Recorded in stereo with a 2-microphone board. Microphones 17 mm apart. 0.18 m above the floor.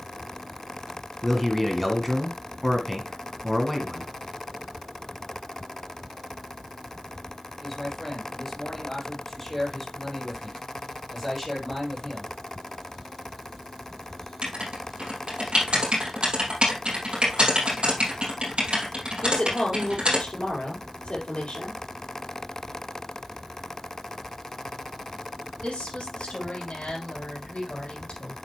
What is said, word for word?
Will he read a yellow journal, or a pink, or a white one? He is my friend. This morning offered to share his money with me, as I shared mine with him. He's at home. He will teach tomorrow, said Felicia. This was the story Nan learned regarding Toby.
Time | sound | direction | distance
1.2 | a man speaking | centre (ahead or behind) | 1.8 m
7.6 | a man speaking | 10° left (ahead or behind) | 5.5 m
14.4 | writing | 55° right (ahead or behind) | 4 m
19.2 | a woman speaking | 75° left (ahead or behind) | 5.5 m
25.6 | a woman speaking | 80° left | 5.5 m